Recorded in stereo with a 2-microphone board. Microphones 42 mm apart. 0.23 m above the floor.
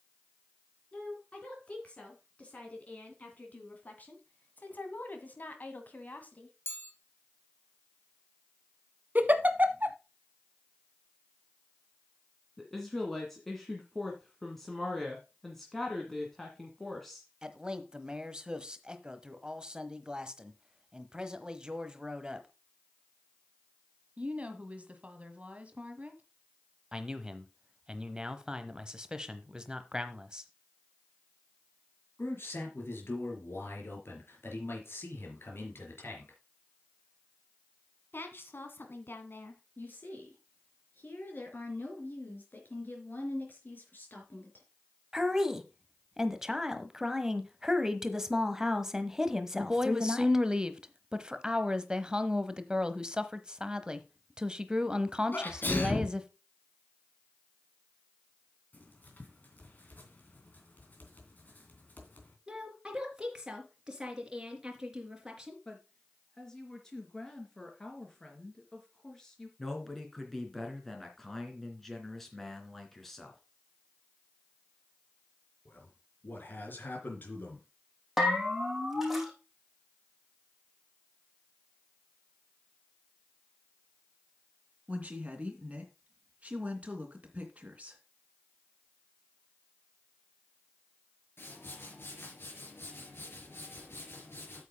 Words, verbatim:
No, I don't think so, decided Anne after due reflection, since our motive is not idle curiosity. The Israelites issued forth from Samaria and scattered the attacking force. At length the mare's hoofs echoed through all Sunday Glaston, and presently George rode up. You know who is the father of lies, Margaret? I knew him, and you now find that my suspicion was not groundless. Scrooge sat with his door wide open, that he might see him come into the tank. Patch saw something down there. You see, here there are no views that can give one an excuse for stopping the tank. Hurry! And the child, crying, hurried to the small house and hid himself through the night. The boy was soon relieved, but for hours they hung over the girl, who suffered sadly, till she grew unconscious and lay as if... No, I don't think so, decided Anne after due reflection. But as you were too grand for our friend, of course you... Nobody could be better than a kind and generous man like yourself. Well, what has happened to them? When she had eaten it, she went to look at the pictures.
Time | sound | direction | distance
0.9 | a woman speaking | 25° left (ahead or behind) | 4 m
6.7 | a chime | 65° left (ahead or behind) | 1.9 m
9.2 | a giggle | 40° right (ahead or behind) | 0.7 m
12.6 | a woman speaking | 5° left (ahead or behind) | 1.8 m
17.4 | a man speaking | 15° right (ahead or behind) | 1.1 m
24.2 | a woman speaking | 30° right (ahead or behind) | 1.5 m
26.9 | a man speaking | 15° right (ahead or behind) | 1.0 m
32.2 | a man speaking | 60° left (ahead or behind) | 4 m
38.1 | a woman speaking | 55° left (ahead or behind) | 1.7 m
39.8 | a woman speaking | 50° left (ahead or behind) | 4.5 m
45.1 | a woman speaking | 10° right (ahead or behind) | 1.2 m
49.5 | a woman speaking | 15° right (ahead or behind) | 0.9 m
55.3 | a sneeze | 45° left (ahead or behind) | 2.5 m
58.7 | writing | 40° left (ahead or behind) | 2.5 m
62.5 | a woman speaking | 15° right (ahead or behind) | 3.5 m
65.7 | a woman speaking | 10° left (ahead or behind) | 3.5 m
69.6 | a man speaking | 5° left (ahead or behind) | 3 m
75.7 | a man speaking | 45° left (ahead or behind) | 3.5 m
78.2 | a bell | 5° right (ahead or behind) | 3.5 m
84.9 | a woman speaking | 30° right (ahead or behind) | 2.5 m
91.4 | a whoosh | 60° left (ahead or behind) | 4.5 m